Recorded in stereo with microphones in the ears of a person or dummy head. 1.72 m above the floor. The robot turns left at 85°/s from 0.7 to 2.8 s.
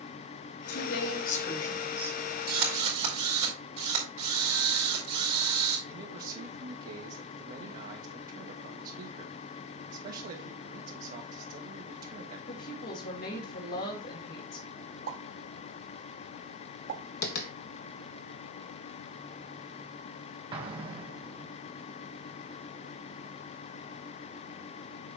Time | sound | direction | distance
0.7 | a woman speaking | 95° left | 1.9 m
2.5 | a drill | 60° right (ahead or behind) | 4 m
5.9 | a man speaking | 45° right (ahead or behind) | 2.0 m
12.5 | a woman speaking | 55° left (ahead or behind) | 1.7 m
15.1 | a pop | 60° right (ahead or behind) | 1.2 m
17.2 | tapping | 60° left (ahead or behind) | 0.9 m
20.5 | an explosion | 20° right (ahead or behind) | 1.4 m